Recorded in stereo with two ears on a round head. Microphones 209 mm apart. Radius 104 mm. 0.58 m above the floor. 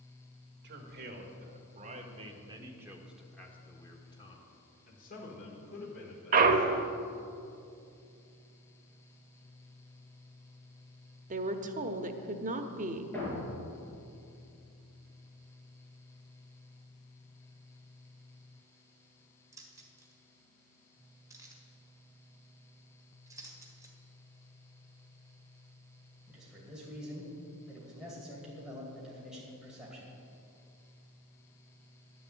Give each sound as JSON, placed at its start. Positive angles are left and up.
{"t": 0.6, "sound": "a man speaking", "side_deg": -50, "distance_m": 2.0}
{"t": 6.3, "sound": "a clunk", "side_deg": -40, "distance_m": 0.8}
{"t": 11.3, "sound": "a woman speaking", "side_deg": -35, "distance_m": 0.9}
{"t": 13.1, "sound": "a thud", "side_deg": 5, "distance_m": 4.5}
{"t": 19.5, "sound": "keys jangling", "side_deg": -15, "distance_m": 1.8}
{"t": 26.3, "sound": "a man speaking", "side_deg": -5, "distance_m": 2.5}